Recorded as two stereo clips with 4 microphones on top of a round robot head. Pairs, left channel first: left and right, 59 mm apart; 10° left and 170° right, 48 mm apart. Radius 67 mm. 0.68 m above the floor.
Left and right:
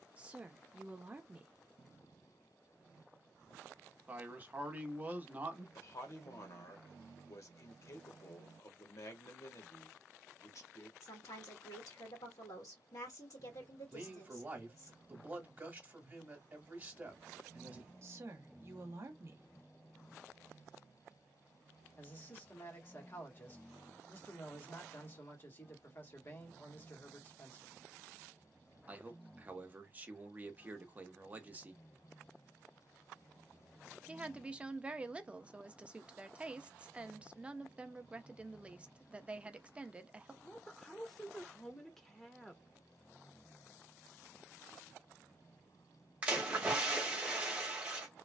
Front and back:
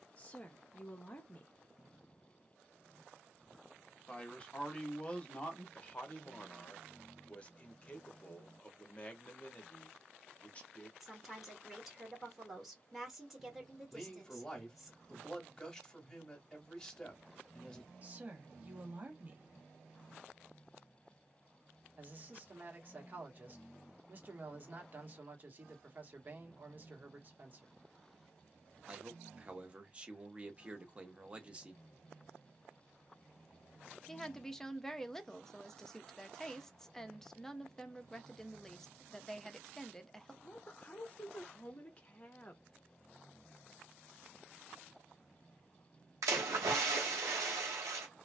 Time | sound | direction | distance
0.2 | a woman speaking | 35° right | 0.6 m
4.1 | a man speaking | 45° right | 1.1 m
5.8 | a man speaking | 70° left | 1.1 m
11.0 | a woman speaking | 105° left | 1.8 m
13.9 | a man speaking | 60° right | 1.3 m
18.0 | a woman speaking | 120° right | 1.1 m
22.0 | a man speaking | 145° left | 1.3 m
28.9 | a man speaking | 125° right | 0.9 m
34.1 | a woman speaking | 60° right | 0.6 m
40.4 | a woman speaking | 15° left | 0.7 m
46.2 | a splash | 160° right | 1.1 m